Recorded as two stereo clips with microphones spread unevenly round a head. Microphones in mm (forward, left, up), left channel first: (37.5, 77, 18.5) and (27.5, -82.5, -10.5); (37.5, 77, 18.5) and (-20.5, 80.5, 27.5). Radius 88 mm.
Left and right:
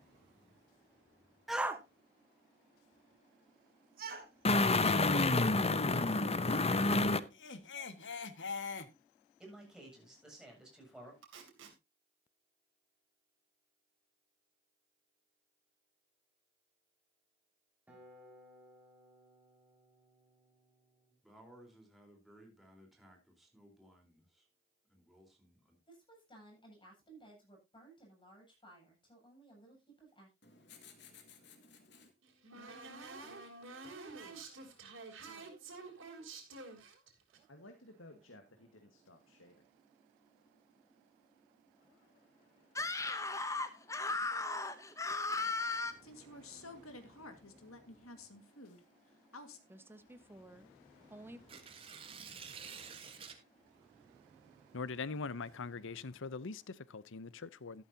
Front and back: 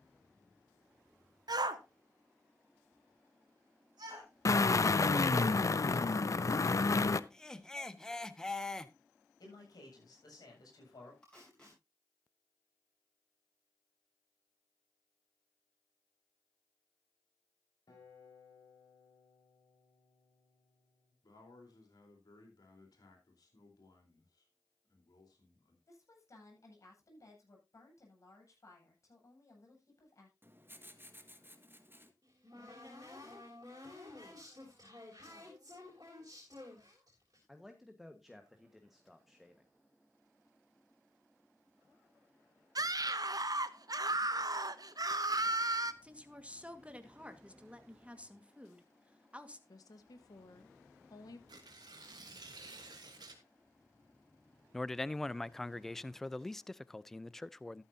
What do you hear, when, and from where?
1.5 s a shout: straight behind, 0.9 m; by 4.3 s 135° right, 2.5 m
4.5 s a drill: 30° left, 0.7 m
7.3 s laughter: 75° left, 1.6 m
9.4 s a man speaking: 10° right, 7.5 m
11.2 s tape being pulled: 90° right, 3 m
17.9 s a guitar: 15° right, 5.5 m
21.2 s a man speaking: 5° right, 4 m
25.9 s a woman speaking: 25° left, 8.5 m
30.4 s writing: 120° left, 1.7 m
32.2 s a cupboard door: 120° right, 3.5 m
37.5 s a man speaking: 90° left, 1.5 m
42.8 s a scream: 160° left, 0.6 m
46.0 s a woman speaking: 105° left, 1.8 m
49.7 s a woman speaking: 20° right, 1.3 m
51.5 s tearing paper: 155° right, 1.3 m
54.7 s a man speaking: 80° left, 0.6 m